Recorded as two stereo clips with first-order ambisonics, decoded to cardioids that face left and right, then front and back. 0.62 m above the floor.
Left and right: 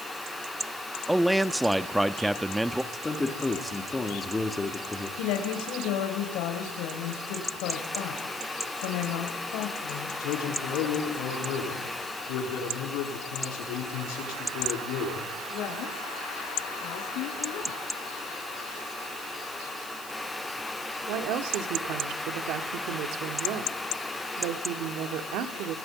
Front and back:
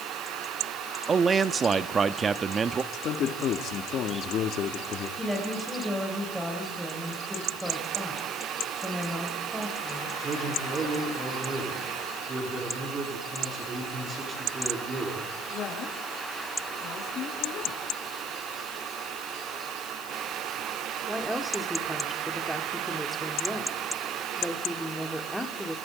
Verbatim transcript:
A landslide, cried Captain Mentor. Stunted oats and thorns rose over the cliff. Il a décidé de redoubler sur une petite croix basse, comme un enfant. Agent Roland Monroe, who had been a member of the class of eighteen sixty-four at Yale. Well, why else is he punished for the fact he commits one wrong, though he be never afterward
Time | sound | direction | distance
1.1 | a man speaking | 170° right | 0.5 m
2.9 | a man speaking | 15° left | 1.5 m
5.2 | a woman speaking | 90° left | 4 m
10.2 | a man speaking | 110° left | 9 m
15.5 | a woman speaking | 60° left | 8.5 m
21.1 | a woman speaking | 90° right | 1.8 m